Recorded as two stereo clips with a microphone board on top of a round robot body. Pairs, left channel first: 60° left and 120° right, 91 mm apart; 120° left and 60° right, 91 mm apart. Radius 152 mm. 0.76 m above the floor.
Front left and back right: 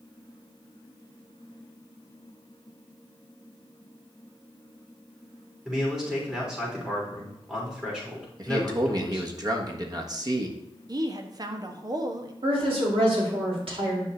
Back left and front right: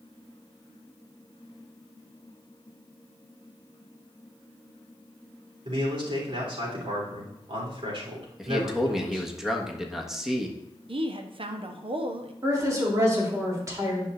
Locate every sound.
5.7 s a man speaking: 35° right, 3.5 m
8.4 s a man speaking: 145° right, 1.5 m
10.9 s a woman speaking: 75° right, 1.1 m
12.4 s a woman speaking: 115° right, 3.5 m